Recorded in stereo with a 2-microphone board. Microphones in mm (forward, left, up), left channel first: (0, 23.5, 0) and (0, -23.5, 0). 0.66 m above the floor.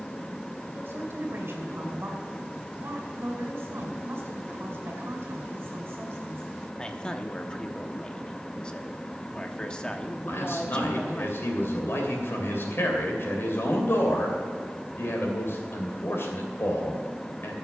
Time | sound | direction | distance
0.7 | a woman speaking | 60° right (ahead or behind) | 2.5 m
6.8 | a man speaking | 20° left (ahead or behind) | 0.9 m
10.3 | a man speaking | 55° left (ahead or behind) | 2.5 m